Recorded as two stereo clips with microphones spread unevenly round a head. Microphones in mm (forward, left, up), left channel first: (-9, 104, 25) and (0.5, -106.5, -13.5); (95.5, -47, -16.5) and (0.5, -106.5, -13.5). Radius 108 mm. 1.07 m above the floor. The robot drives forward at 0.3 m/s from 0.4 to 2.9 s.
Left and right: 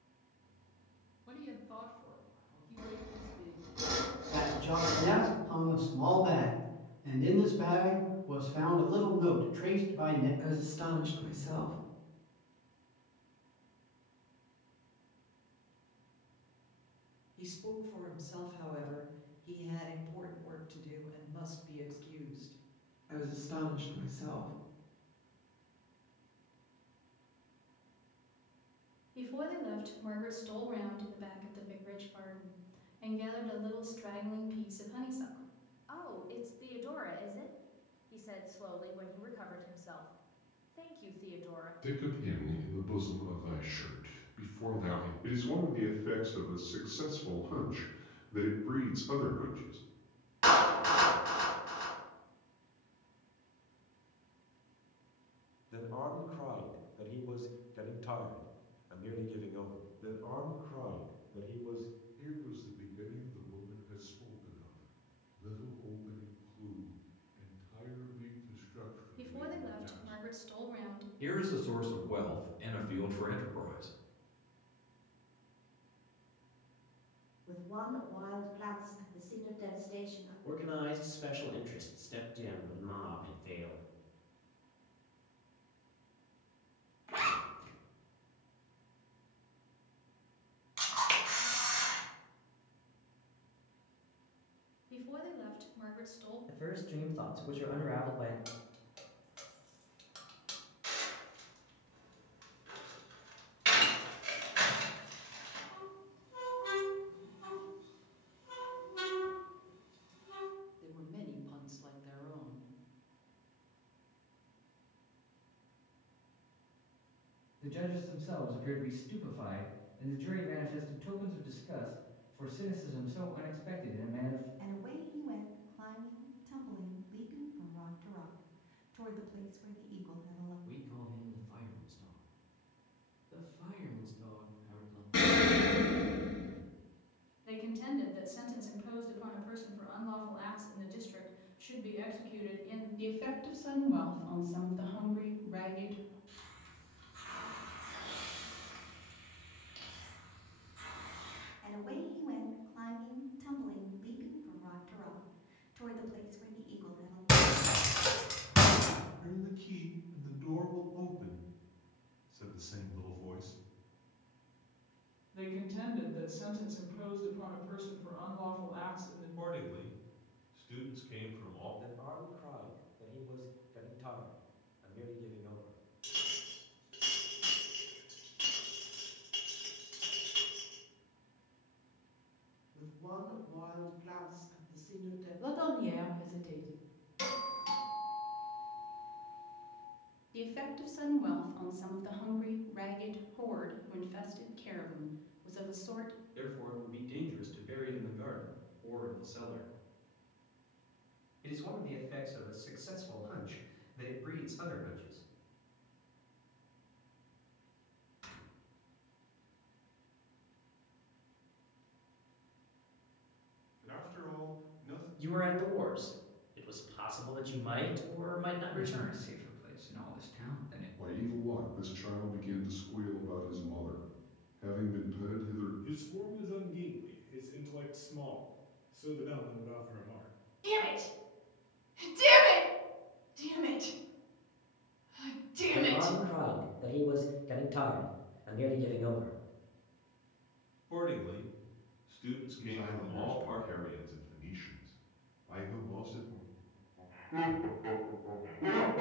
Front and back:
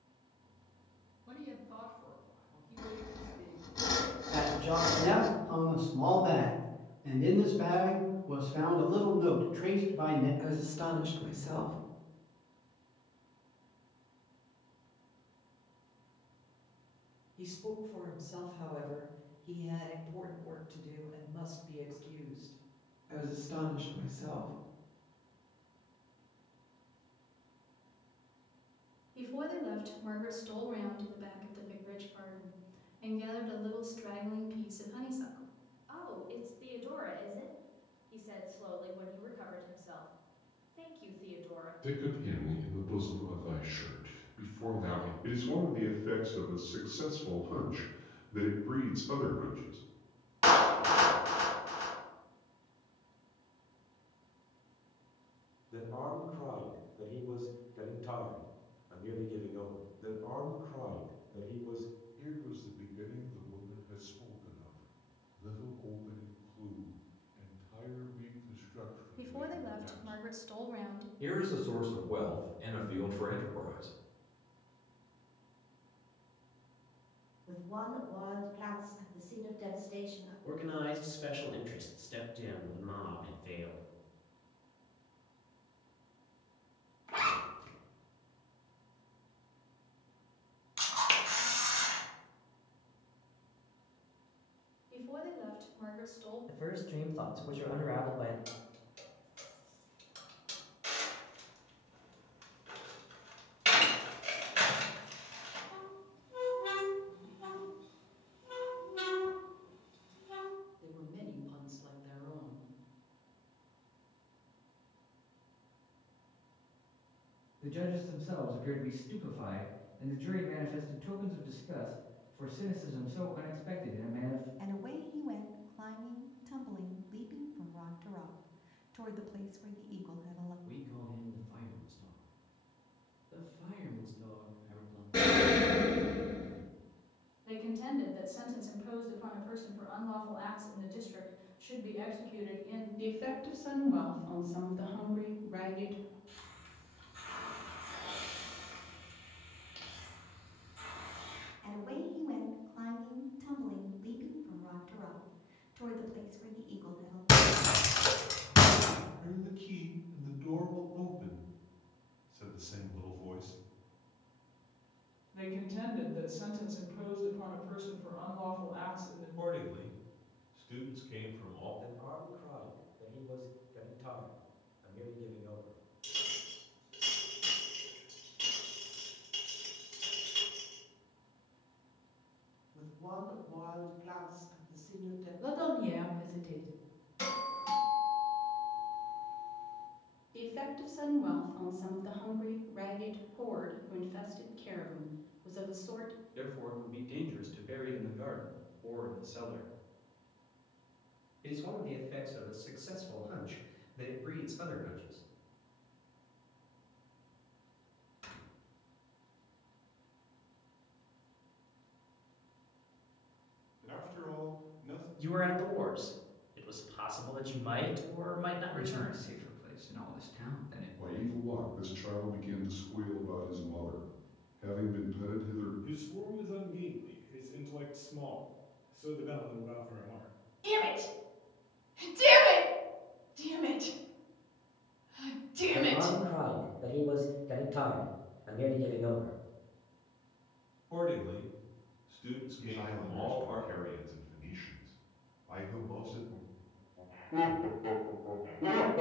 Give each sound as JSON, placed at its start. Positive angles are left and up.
{"t": 1.3, "sound": "a woman speaking", "azimuth_deg": -160, "distance_m": 0.6}
{"t": 2.8, "sound": "sawing", "azimuth_deg": -10, "distance_m": 0.5}
{"t": 4.3, "sound": "a man speaking", "azimuth_deg": -160, "distance_m": 2.0}
{"t": 10.4, "sound": "a woman speaking", "azimuth_deg": -135, "distance_m": 1.8}
{"t": 17.4, "sound": "a woman speaking", "azimuth_deg": 115, "distance_m": 0.6}
{"t": 23.1, "sound": "a woman speaking", "azimuth_deg": 180, "distance_m": 0.8}
{"t": 29.1, "sound": "a woman speaking", "azimuth_deg": -170, "distance_m": 1.3}
{"t": 35.9, "sound": "a woman speaking", "azimuth_deg": 175, "distance_m": 0.5}
{"t": 41.8, "sound": "a man speaking", "azimuth_deg": 145, "distance_m": 0.6}
{"t": 45.2, "sound": "a man speaking", "azimuth_deg": 180, "distance_m": 1.0}
{"t": 50.4, "sound": "a clap", "azimuth_deg": -120, "distance_m": 1.2}
{"t": 55.7, "sound": "a man speaking", "azimuth_deg": 110, "distance_m": 0.7}
{"t": 60.0, "sound": "a man speaking", "azimuth_deg": 0, "distance_m": 0.8}
{"t": 62.2, "sound": "a man speaking", "azimuth_deg": -130, "distance_m": 1.6}
{"t": 69.2, "sound": "a woman speaking", "azimuth_deg": -85, "distance_m": 0.5}
{"t": 71.2, "sound": "a man speaking", "azimuth_deg": 150, "distance_m": 0.8}
{"t": 77.5, "sound": "a woman speaking", "azimuth_deg": -160, "distance_m": 1.6}
{"t": 80.4, "sound": "a man speaking", "azimuth_deg": 175, "distance_m": 1.2}
{"t": 87.1, "sound": "a zipper", "azimuth_deg": -170, "distance_m": 0.6}
{"t": 90.8, "sound": "a camera shutter", "azimuth_deg": -110, "distance_m": 1.0}
{"t": 94.9, "sound": "a woman speaking", "azimuth_deg": 125, "distance_m": 0.8}
{"t": 96.5, "sound": "a man speaking", "azimuth_deg": 45, "distance_m": 0.5}
{"t": 98.5, "sound": "keys jangling", "azimuth_deg": -175, "distance_m": 0.7}
{"t": 100.8, "sound": "dishes clattering", "azimuth_deg": -125, "distance_m": 0.8}
{"t": 105.7, "sound": "a squeak", "azimuth_deg": 160, "distance_m": 1.4}
{"t": 110.8, "sound": "a woman speaking", "azimuth_deg": -175, "distance_m": 0.7}
{"t": 117.6, "sound": "a man speaking", "azimuth_deg": 155, "distance_m": 1.2}
{"t": 124.6, "sound": "a woman speaking", "azimuth_deg": -85, "distance_m": 0.5}
{"t": 130.7, "sound": "a man speaking", "azimuth_deg": -175, "distance_m": 1.4}
{"t": 135.1, "sound": "an explosion", "azimuth_deg": 115, "distance_m": 0.8}
{"t": 137.4, "sound": "a woman speaking", "azimuth_deg": 145, "distance_m": 1.1}
{"t": 143.0, "sound": "a woman speaking", "azimuth_deg": 160, "distance_m": 1.4}
{"t": 146.3, "sound": "a hiss", "azimuth_deg": -125, "distance_m": 0.9}
{"t": 151.6, "sound": "a woman speaking", "azimuth_deg": -175, "distance_m": 1.6}
{"t": 157.3, "sound": "breaking glass", "azimuth_deg": 20, "distance_m": 0.9}
{"t": 159.2, "sound": "a man speaking", "azimuth_deg": -155, "distance_m": 1.4}
{"t": 165.3, "sound": "a woman speaking", "azimuth_deg": -125, "distance_m": 1.4}
{"t": 169.4, "sound": "a man speaking", "azimuth_deg": 180, "distance_m": 1.4}
{"t": 171.8, "sound": "a man speaking", "azimuth_deg": -175, "distance_m": 1.1}
{"t": 176.0, "sound": "a clink", "azimuth_deg": -175, "distance_m": 0.9}
{"t": 182.7, "sound": "a woman speaking", "azimuth_deg": -125, "distance_m": 1.5}
{"t": 185.4, "sound": "a woman speaking", "azimuth_deg": -175, "distance_m": 0.7}
{"t": 187.2, "sound": "a doorbell", "azimuth_deg": 140, "distance_m": 1.4}
{"t": 190.3, "sound": "a woman speaking", "azimuth_deg": 120, "distance_m": 0.6}
{"t": 196.3, "sound": "a man speaking", "azimuth_deg": -135, "distance_m": 1.6}
{"t": 201.4, "sound": "a man speaking", "azimuth_deg": -165, "distance_m": 1.8}
{"t": 208.2, "sound": "snoring", "azimuth_deg": -130, "distance_m": 1.2}
{"t": 213.8, "sound": "a man speaking", "azimuth_deg": -125, "distance_m": 1.2}
{"t": 215.2, "sound": "a man speaking", "azimuth_deg": -125, "distance_m": 0.8}
{"t": 218.7, "sound": "a man speaking", "azimuth_deg": -170, "distance_m": 1.6}
{"t": 221.0, "sound": "a man speaking", "azimuth_deg": -170, "distance_m": 1.2}
{"t": 225.8, "sound": "a man speaking", "azimuth_deg": 150, "distance_m": 0.7}
{"t": 230.6, "sound": "a shout", "azimuth_deg": -130, "distance_m": 1.3}
{"t": 235.7, "sound": "a man speaking", "azimuth_deg": 125, "distance_m": 0.6}
{"t": 240.9, "sound": "a man speaking", "azimuth_deg": 135, "distance_m": 1.3}
{"t": 242.6, "sound": "a man speaking", "azimuth_deg": -155, "distance_m": 1.5}
{"t": 246.3, "sound": "laughter", "azimuth_deg": -115, "distance_m": 1.8}